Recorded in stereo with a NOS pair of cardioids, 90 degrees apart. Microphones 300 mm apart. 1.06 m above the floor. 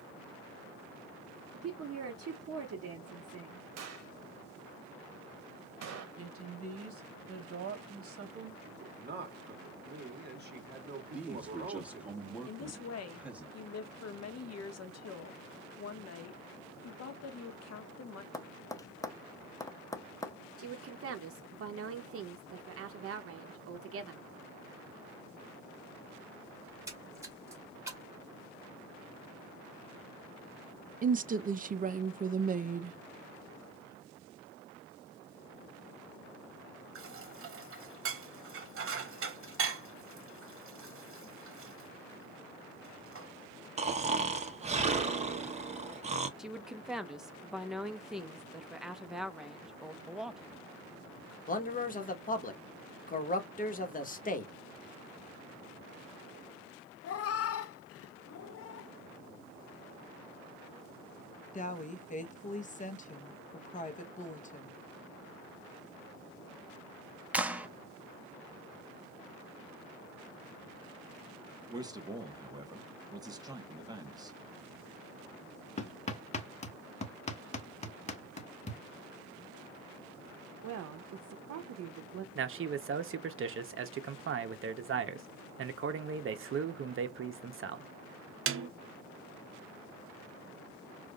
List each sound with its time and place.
1.5 s a woman speaking: 55° right, 1.8 m
3.8 s a gunshot: 60° right, 1.1 m
6.2 s a woman speaking: 50° right, 1.6 m
8.6 s a man speaking: 35° right, 1.6 m
11.1 s a man speaking: 5° right, 1.5 m
12.4 s a woman speaking: 60° left, 1.1 m
18.3 s tapping: 10° left, 0.6 m
20.6 s a woman speaking: 50° right, 0.8 m
26.6 s a splash: 10° right, 1.9 m
31.0 s a woman speaking: 30° right, 0.6 m
37.0 s dishes clattering: 45° right, 1.9 m
43.8 s snoring: 25° right, 1.0 m
46.4 s a woman speaking: straight ahead, 0.9 m
50.1 s a man speaking: straight ahead, 0.6 m
51.5 s a man speaking: 30° left, 1.2 m
57.0 s a cat meowing: 55° left, 0.7 m
61.5 s a woman speaking: 25° left, 0.9 m
67.3 s a clap: 5° right, 0.7 m
71.7 s a man speaking: 15° right, 1.2 m
75.8 s hammering: 25° left, 1.1 m
80.6 s a woman speaking: 60° right, 0.8 m
82.3 s a man speaking: 45° right, 0.9 m
88.5 s a snare drum: 45° right, 0.8 m